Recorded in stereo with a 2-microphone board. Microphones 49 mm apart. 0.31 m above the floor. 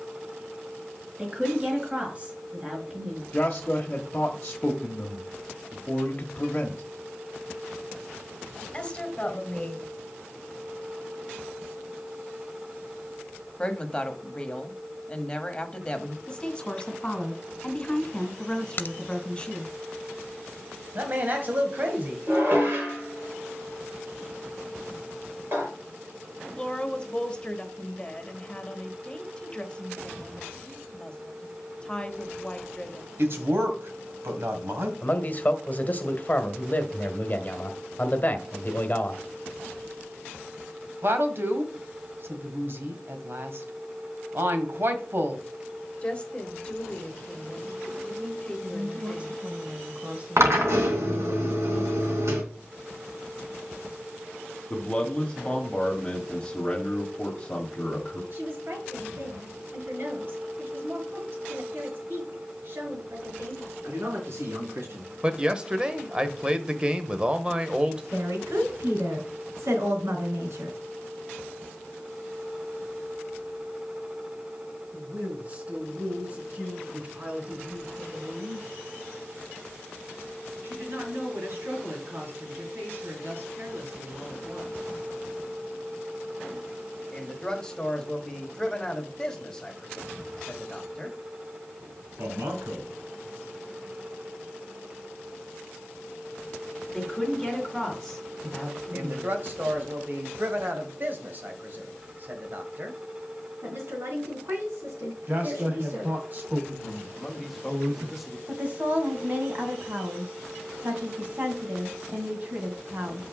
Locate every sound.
1.2 s a woman speaking: 25° right (ahead or behind), 3.5 m
3.3 s a man speaking: 25° left (ahead or behind), 1.1 m
8.7 s a woman speaking: 20° left (ahead or behind), 1.8 m
13.6 s a woman speaking: 20° left (ahead or behind), 1.3 m
16.3 s a woman speaking: 20° left (ahead or behind), 2 m
18.8 s a crack: 40° left (ahead or behind), 0.5 m
20.9 s a man speaking: 40° right (ahead or behind), 1.6 m
22.3 s dishes clattering: 50° right (ahead or behind), 4 m
26.6 s a woman speaking: 20° left (ahead or behind), 1.3 m
33.2 s a man speaking: 55° right (ahead or behind), 2 m
35.0 s a man speaking: 35° left (ahead or behind), 1.3 m
41.0 s a woman speaking: 50° right (ahead or behind), 1.7 m
46.0 s a woman speaking: 25° left (ahead or behind), 1.5 m
48.6 s a woman speaking: 25° right (ahead or behind), 1.6 m
50.4 s a drill: 70° right (ahead or behind), 3 m
54.7 s a man speaking: 20° left (ahead or behind), 1.5 m
58.3 s a woman speaking: 50° right (ahead or behind), 4.5 m
63.8 s a man speaking: 60° right (ahead or behind), 3.5 m
65.2 s a man speaking: 20° right (ahead or behind), 1.0 m
68.1 s a woman speaking: 70° right (ahead or behind), 3.5 m
74.9 s a man speaking: 30° right (ahead or behind), 3 m
80.6 s a woman speaking: 50° right (ahead or behind), 4.5 m
87.1 s a man speaking: 15° left (ahead or behind), 1.7 m
92.2 s a man speaking: 70° right (ahead or behind), 4 m
96.9 s a woman speaking: 5° right (ahead or behind), 3 m
98.9 s a man speaking: 45° right (ahead or behind), 1.5 m
103.6 s a woman speaking: 60° right (ahead or behind), 3 m
105.3 s a man speaking: 40° right (ahead or behind), 2 m
107.2 s a man speaking: centre (ahead or behind), 2 m
108.5 s a woman speaking: 40° right (ahead or behind), 2.5 m